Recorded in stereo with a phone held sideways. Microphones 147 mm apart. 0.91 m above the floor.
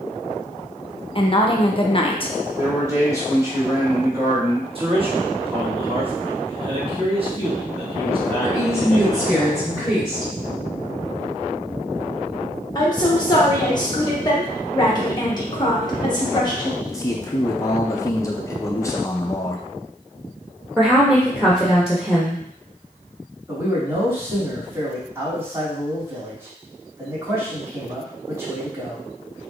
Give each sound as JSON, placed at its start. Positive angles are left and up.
{"t": 1.1, "sound": "a woman speaking", "side_deg": 35, "distance_m": 0.7}
{"t": 2.5, "sound": "a man speaking", "side_deg": -20, "distance_m": 1.3}
{"t": 4.8, "sound": "a man speaking", "side_deg": -40, "distance_m": 1.4}
{"t": 8.4, "sound": "a woman speaking", "side_deg": -20, "distance_m": 1.7}
{"t": 12.8, "sound": "a woman speaking", "side_deg": 30, "distance_m": 0.8}
{"t": 16.8, "sound": "a man speaking", "side_deg": 20, "distance_m": 0.5}
{"t": 20.8, "sound": "a woman speaking", "side_deg": 0, "distance_m": 0.9}
{"t": 23.5, "sound": "a man speaking", "side_deg": -20, "distance_m": 2.5}